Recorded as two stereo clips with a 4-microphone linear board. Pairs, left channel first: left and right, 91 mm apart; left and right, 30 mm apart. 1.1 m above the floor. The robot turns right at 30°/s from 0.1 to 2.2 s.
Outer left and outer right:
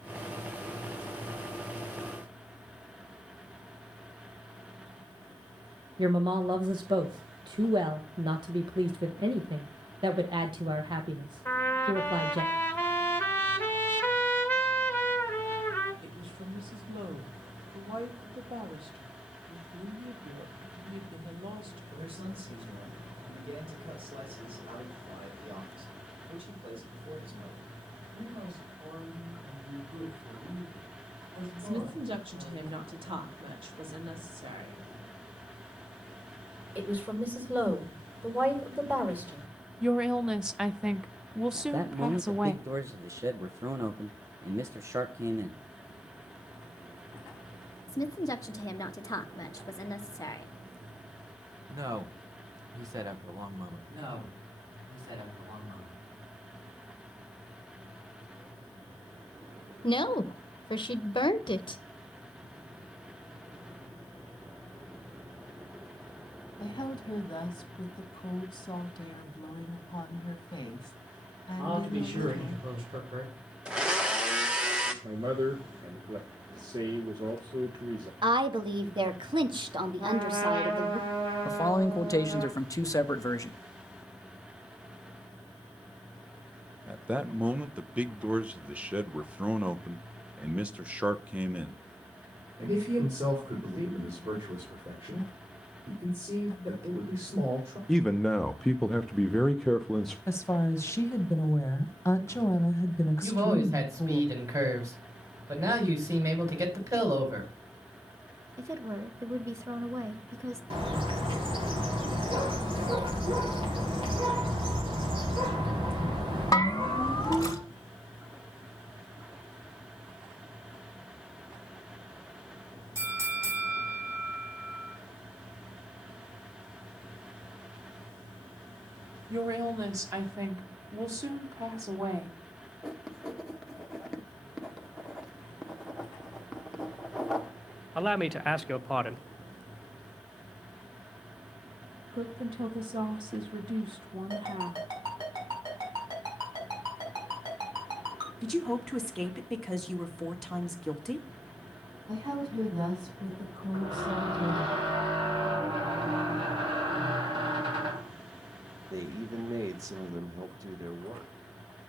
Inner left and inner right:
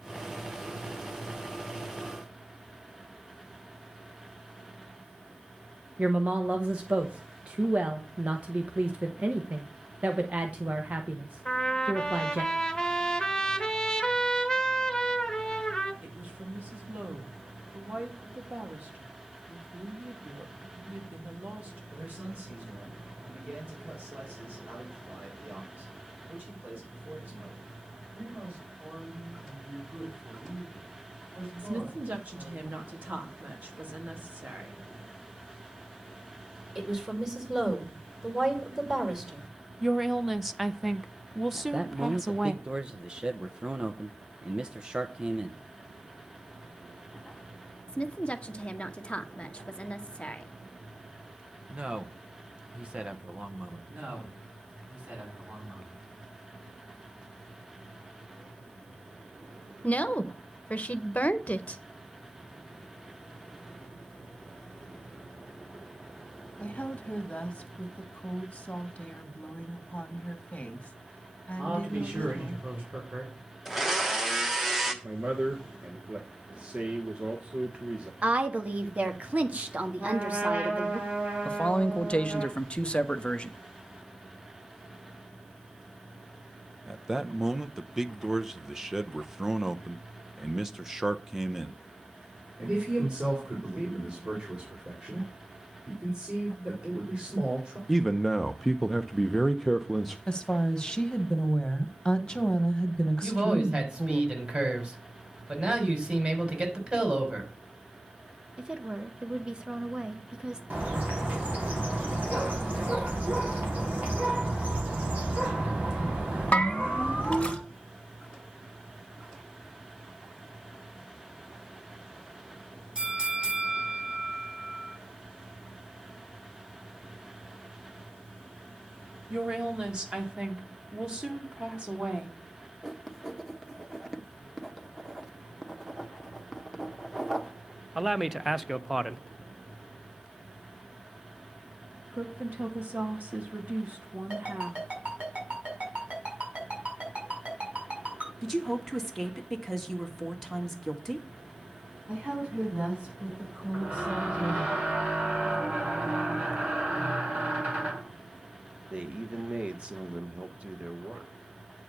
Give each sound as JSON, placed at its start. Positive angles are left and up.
{"t": 6.0, "sound": "a woman speaking", "side_deg": -60, "distance_m": 1.0}
{"t": 11.4, "sound": "a trumpet", "side_deg": 20, "distance_m": 1.1}
{"t": 16.0, "sound": "a woman speaking", "side_deg": -75, "distance_m": 2.0}
{"t": 21.9, "sound": "a man speaking", "side_deg": -80, "distance_m": 5.0}
{"t": 28.1, "sound": "a man speaking", "side_deg": -80, "distance_m": 5.0}
{"t": 31.6, "sound": "a woman speaking", "side_deg": -75, "distance_m": 2.0}
{"t": 36.8, "sound": "a woman speaking", "side_deg": -20, "distance_m": 2.5}
{"t": 39.8, "sound": "a woman speaking", "side_deg": -5, "distance_m": 0.5}
{"t": 41.5, "sound": "a man speaking", "side_deg": -30, "distance_m": 0.8}
{"t": 47.9, "sound": "a woman speaking", "side_deg": 40, "distance_m": 1.1}
{"t": 51.7, "sound": "a man speaking", "side_deg": -40, "distance_m": 1.1}
{"t": 53.9, "sound": "a man speaking", "side_deg": -60, "distance_m": 7.0}
{"t": 59.8, "sound": "a woman speaking", "side_deg": 65, "distance_m": 0.8}
{"t": 66.6, "sound": "a woman speaking", "side_deg": 55, "distance_m": 1.5}
{"t": 71.6, "sound": "a man speaking", "side_deg": -80, "distance_m": 4.0}
{"t": 73.7, "sound": "a blender", "side_deg": -10, "distance_m": 1.2}
{"t": 75.0, "sound": "a man speaking", "side_deg": -50, "distance_m": 1.3}
{"t": 78.2, "sound": "a woman speaking", "side_deg": -60, "distance_m": 1.3}
{"t": 80.0, "sound": "a trumpet", "side_deg": -80, "distance_m": 7.5}
{"t": 81.5, "sound": "a man speaking", "side_deg": 40, "distance_m": 0.7}
{"t": 86.9, "sound": "a man speaking", "side_deg": -15, "distance_m": 0.7}
{"t": 92.6, "sound": "a man speaking", "side_deg": -50, "distance_m": 4.0}
{"t": 97.9, "sound": "a man speaking", "side_deg": 5, "distance_m": 0.6}
{"t": 100.3, "sound": "a woman speaking", "side_deg": 30, "distance_m": 1.1}
{"t": 103.2, "sound": "a man speaking", "side_deg": -35, "distance_m": 3.5}
{"t": 108.6, "sound": "a woman speaking", "side_deg": -35, "distance_m": 1.1}
{"t": 110.7, "sound": "a bird", "side_deg": -80, "distance_m": 3.0}
{"t": 116.5, "sound": "a bell", "side_deg": 40, "distance_m": 1.6}
{"t": 123.0, "sound": "a bell", "side_deg": -30, "distance_m": 1.7}
{"t": 129.3, "sound": "a woman speaking", "side_deg": -35, "distance_m": 2.0}
{"t": 132.8, "sound": "writing", "side_deg": -5, "distance_m": 1.2}
{"t": 137.9, "sound": "a man speaking", "side_deg": -5, "distance_m": 0.6}
{"t": 142.1, "sound": "a woman speaking", "side_deg": -70, "distance_m": 1.5}
{"t": 144.3, "sound": "a ringtone", "side_deg": -55, "distance_m": 6.0}
{"t": 148.4, "sound": "a woman speaking", "side_deg": 5, "distance_m": 1.7}
{"t": 152.1, "sound": "a woman speaking", "side_deg": -50, "distance_m": 5.5}
{"t": 153.7, "sound": "a squeak", "side_deg": -80, "distance_m": 4.0}
{"t": 158.9, "sound": "a man speaking", "side_deg": -40, "distance_m": 1.0}